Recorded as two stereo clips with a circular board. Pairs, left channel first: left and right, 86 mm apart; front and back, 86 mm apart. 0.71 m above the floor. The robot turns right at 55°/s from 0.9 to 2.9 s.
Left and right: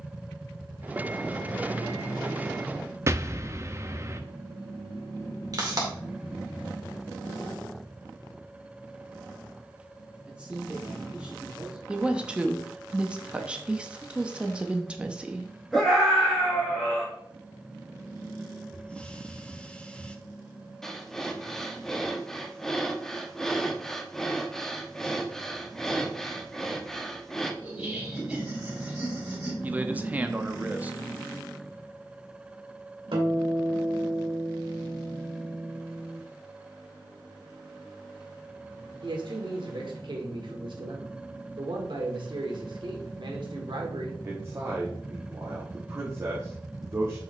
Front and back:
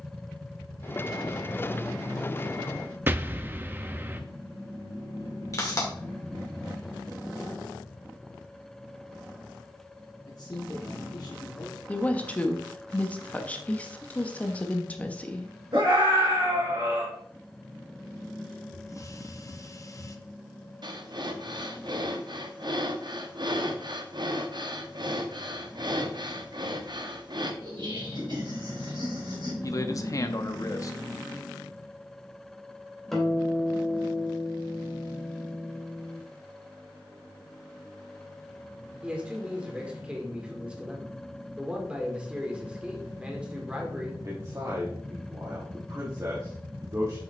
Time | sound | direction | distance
3.1 | an explosion | 125° right | 0.6 m
5.5 | a pop | 50° right | 2 m
10.3 | a man speaking | 15° right | 1.5 m
11.9 | a woman speaking | 35° right | 0.8 m
15.7 | a scream | 175° left | 2.5 m
18.7 | a hiss | 20° left | 0.7 m
20.8 | breathing | 175° left | 0.8 m
27.6 | laughter | 165° right | 4.5 m
29.6 | a man speaking | 25° right | 0.7 m
33.1 | a guitar | 85° right | 2.5 m
39.0 | a man speaking | 105° right | 1.9 m
44.2 | a man speaking | 140° right | 1.3 m